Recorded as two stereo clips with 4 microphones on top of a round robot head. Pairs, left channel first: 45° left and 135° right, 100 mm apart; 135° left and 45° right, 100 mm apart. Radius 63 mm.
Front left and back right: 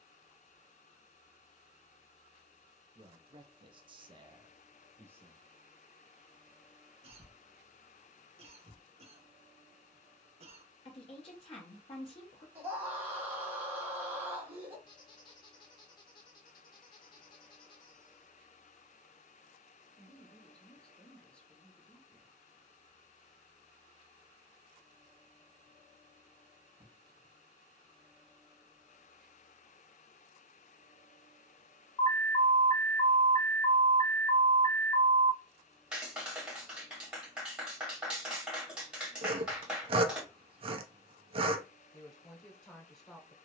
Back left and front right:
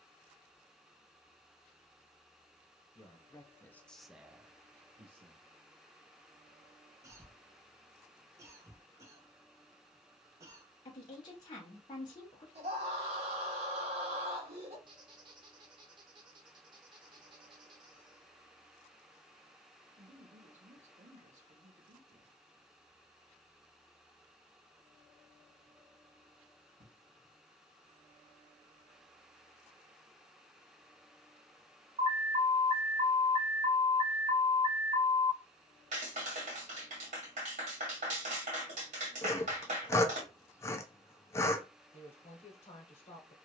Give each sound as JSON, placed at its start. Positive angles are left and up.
{"t": 3.0, "sound": "a man speaking", "azimuth_deg": 180, "distance_m": 1.0}
{"t": 7.0, "sound": "a cough", "azimuth_deg": -105, "distance_m": 0.8}
{"t": 10.8, "sound": "a woman speaking", "azimuth_deg": 90, "distance_m": 0.8}
{"t": 12.6, "sound": "a scream", "azimuth_deg": -65, "distance_m": 1.6}
{"t": 14.9, "sound": "a squeak", "azimuth_deg": 0, "distance_m": 0.8}
{"t": 19.9, "sound": "a woman speaking", "azimuth_deg": -35, "distance_m": 1.1}
{"t": 26.8, "sound": "an explosion", "azimuth_deg": -60, "distance_m": 2.0}
{"t": 32.0, "sound": "an alarm", "azimuth_deg": -5, "distance_m": 1.5}
{"t": 35.9, "sound": "a clap", "azimuth_deg": -55, "distance_m": 1.9}
{"t": 39.2, "sound": "sawing", "azimuth_deg": -160, "distance_m": 0.5}
{"t": 41.9, "sound": "a woman speaking", "azimuth_deg": 115, "distance_m": 1.0}